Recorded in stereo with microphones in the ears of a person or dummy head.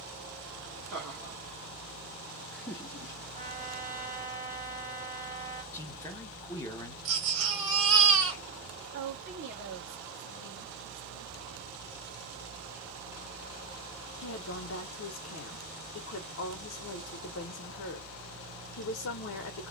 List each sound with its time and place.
0.9 s laughter: 70° right (ahead or behind), 1.1 m; by 3.2 s 40° left (ahead or behind), 0.6 m
3.3 s a trumpet: 35° right (ahead or behind), 1.4 m
5.7 s a man speaking: 15° left (ahead or behind), 0.8 m
7.0 s a baby crying: 75° right (ahead or behind), 1.3 m
8.9 s a woman speaking: 65° right (ahead or behind), 1.5 m
14.2 s a woman speaking: 65° left (ahead or behind), 0.6 m